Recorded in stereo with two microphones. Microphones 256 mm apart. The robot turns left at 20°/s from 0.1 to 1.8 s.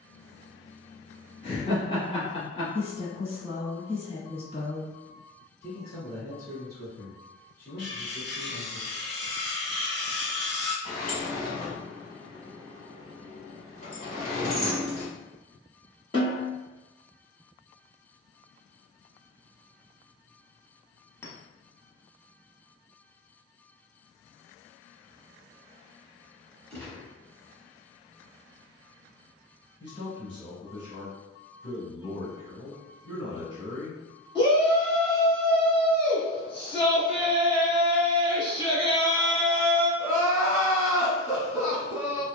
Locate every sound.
1.4 s laughter: 20° left (ahead or behind), 1.0 m
2.7 s a woman speaking: 10° right (ahead or behind), 1.2 m
5.6 s a man speaking: 35° left (ahead or behind), 1.7 m
7.8 s cutlery clinking: 45° left (ahead or behind), 1.5 m
10.8 s a sliding door: 30° left (ahead or behind), 1.1 m
16.1 s a snare drum: 25° left (ahead or behind), 1.6 m
21.2 s a clink: 10° left (ahead or behind), 0.6 m
26.7 s a gunshot: 5° left (ahead or behind), 1.3 m
29.8 s a man speaking: 20° left (ahead or behind), 1.3 m
34.4 s a shout: 20° left (ahead or behind), 1.4 m
40.0 s crying: centre (ahead or behind), 1.3 m